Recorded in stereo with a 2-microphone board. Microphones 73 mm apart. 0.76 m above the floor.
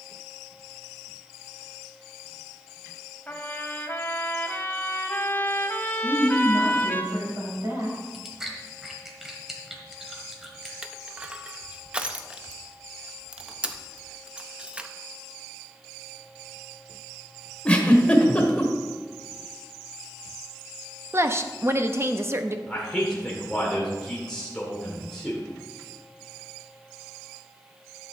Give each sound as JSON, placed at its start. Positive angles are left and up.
{"t": 3.3, "sound": "a trumpet", "side_deg": 25, "distance_m": 1.1}
{"t": 6.0, "sound": "a woman speaking", "side_deg": -50, "distance_m": 4.5}
{"t": 8.1, "sound": "chewing", "side_deg": -5, "distance_m": 2.0}
{"t": 10.8, "sound": "crushing", "side_deg": -15, "distance_m": 0.6}
{"t": 17.6, "sound": "a giggle", "side_deg": 15, "distance_m": 1.4}
{"t": 21.1, "sound": "a woman speaking", "side_deg": -35, "distance_m": 0.7}
{"t": 22.7, "sound": "a man speaking", "side_deg": 5, "distance_m": 1.9}